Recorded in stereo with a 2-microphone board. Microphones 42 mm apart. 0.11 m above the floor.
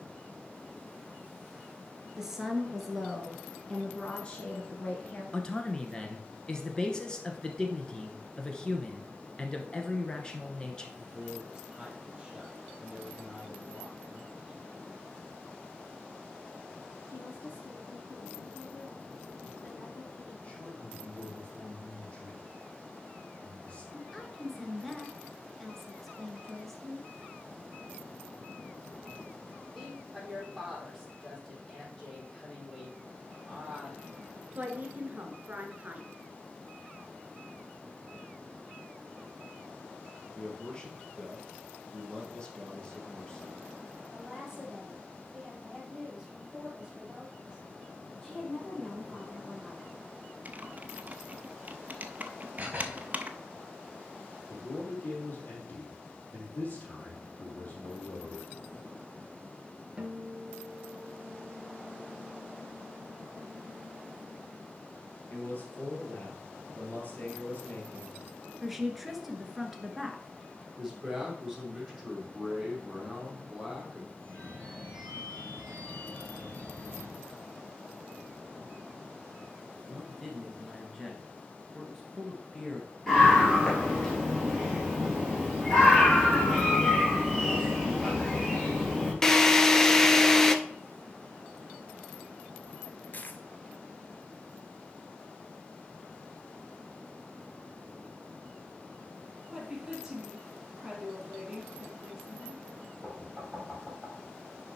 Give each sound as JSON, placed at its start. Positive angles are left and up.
{"t": 2.2, "sound": "a woman speaking", "side_deg": -10, "distance_m": 1.4}
{"t": 5.3, "sound": "a man speaking", "side_deg": 20, "distance_m": 1.1}
{"t": 11.0, "sound": "a man speaking", "side_deg": -20, "distance_m": 3.5}
{"t": 17.1, "sound": "a woman speaking", "side_deg": 55, "distance_m": 3.0}
{"t": 20.4, "sound": "a man speaking", "side_deg": 25, "distance_m": 5.0}
{"t": 23.9, "sound": "a woman speaking", "side_deg": 5, "distance_m": 1.5}
{"t": 29.8, "sound": "a woman speaking", "side_deg": 5, "distance_m": 4.0}
{"t": 34.5, "sound": "a woman speaking", "side_deg": -35, "distance_m": 1.2}
{"t": 40.4, "sound": "a man speaking", "side_deg": 20, "distance_m": 1.9}
{"t": 44.1, "sound": "a woman speaking", "side_deg": -10, "distance_m": 3.5}
{"t": 48.2, "sound": "a woman speaking", "side_deg": 5, "distance_m": 5.0}
{"t": 50.5, "sound": "typing on a keyboard", "side_deg": -35, "distance_m": 0.7}
{"t": 52.6, "sound": "dishes clattering", "side_deg": -30, "distance_m": 1.9}
{"t": 54.5, "sound": "a man speaking", "side_deg": 45, "distance_m": 3.5}
{"t": 60.0, "sound": "a guitar", "side_deg": -20, "distance_m": 1.1}
{"t": 65.3, "sound": "a man speaking", "side_deg": 40, "distance_m": 3.0}
{"t": 68.6, "sound": "a woman speaking", "side_deg": 0, "distance_m": 1.2}
{"t": 70.8, "sound": "a man speaking", "side_deg": 0, "distance_m": 3.5}
{"t": 74.2, "sound": "a phone ringing", "side_deg": 40, "distance_m": 4.5}
{"t": 79.9, "sound": "a man speaking", "side_deg": 5, "distance_m": 1.1}
{"t": 83.1, "sound": "a scream", "side_deg": 10, "distance_m": 2.0}
{"t": 89.2, "sound": "a drill", "side_deg": 10, "distance_m": 0.6}
{"t": 93.1, "sound": "a dropped coin", "side_deg": 40, "distance_m": 0.6}
{"t": 99.5, "sound": "a woman speaking", "side_deg": -10, "distance_m": 3.5}
{"t": 103.0, "sound": "knocking", "side_deg": -10, "distance_m": 3.5}